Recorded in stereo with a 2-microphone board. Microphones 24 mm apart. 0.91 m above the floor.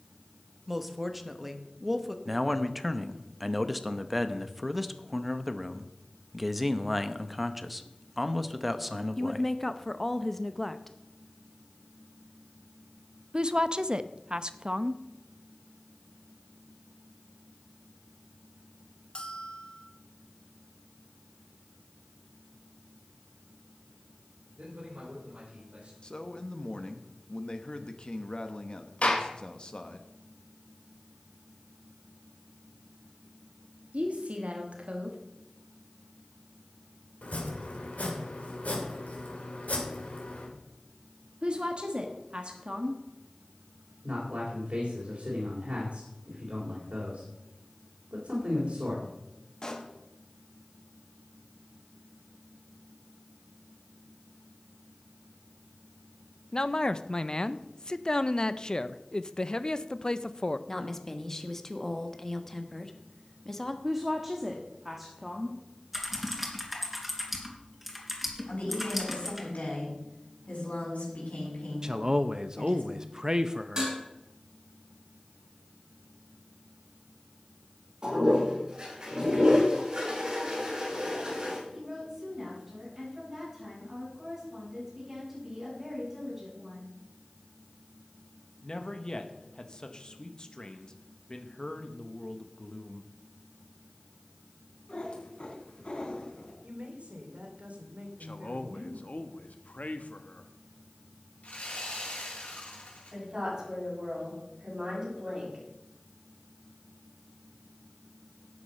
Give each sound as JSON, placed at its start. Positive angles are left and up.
{"t": 0.7, "sound": "a woman speaking", "side_deg": -5, "distance_m": 1.1}
{"t": 2.2, "sound": "a man speaking", "side_deg": -5, "distance_m": 0.8}
{"t": 9.2, "sound": "a woman speaking", "side_deg": 5, "distance_m": 0.5}
{"t": 13.3, "sound": "a woman speaking", "side_deg": -40, "distance_m": 0.6}
{"t": 19.1, "sound": "a bell", "side_deg": 45, "distance_m": 1.4}
{"t": 24.6, "sound": "a man speaking", "side_deg": -55, "distance_m": 4.0}
{"t": 26.0, "sound": "a man speaking", "side_deg": 35, "distance_m": 1.0}
{"t": 29.0, "sound": "a gunshot", "side_deg": 65, "distance_m": 3.0}
{"t": 33.9, "sound": "a woman speaking", "side_deg": -65, "distance_m": 1.3}
{"t": 37.2, "sound": "chopping", "side_deg": 75, "distance_m": 2.5}
{"t": 41.4, "sound": "a woman speaking", "side_deg": -45, "distance_m": 1.2}
{"t": 44.0, "sound": "a man speaking", "side_deg": -65, "distance_m": 3.5}
{"t": 49.6, "sound": "a pop", "side_deg": 25, "distance_m": 1.6}
{"t": 56.5, "sound": "a man speaking", "side_deg": 25, "distance_m": 0.5}
{"t": 60.7, "sound": "a woman speaking", "side_deg": 15, "distance_m": 1.2}
{"t": 63.8, "sound": "a woman speaking", "side_deg": -5, "distance_m": 1.4}
{"t": 65.9, "sound": "typing on a keyboard", "side_deg": 0, "distance_m": 2.5}
{"t": 68.5, "sound": "a woman speaking", "side_deg": 65, "distance_m": 7.0}
{"t": 71.8, "sound": "a man speaking", "side_deg": -30, "distance_m": 0.5}
{"t": 73.8, "sound": "dishes clattering", "side_deg": -25, "distance_m": 7.0}
{"t": 78.0, "sound": "a toilet flushing", "side_deg": -35, "distance_m": 7.0}
{"t": 81.7, "sound": "a woman speaking", "side_deg": -20, "distance_m": 6.0}
{"t": 88.6, "sound": "a man speaking", "side_deg": 30, "distance_m": 1.2}
{"t": 94.9, "sound": "a cat meowing", "side_deg": 50, "distance_m": 4.0}
{"t": 96.6, "sound": "a woman speaking", "side_deg": -70, "distance_m": 3.0}
{"t": 98.2, "sound": "a man speaking", "side_deg": 75, "distance_m": 1.2}
{"t": 101.4, "sound": "sawing", "side_deg": 70, "distance_m": 7.0}
{"t": 103.1, "sound": "a woman speaking", "side_deg": -30, "distance_m": 7.5}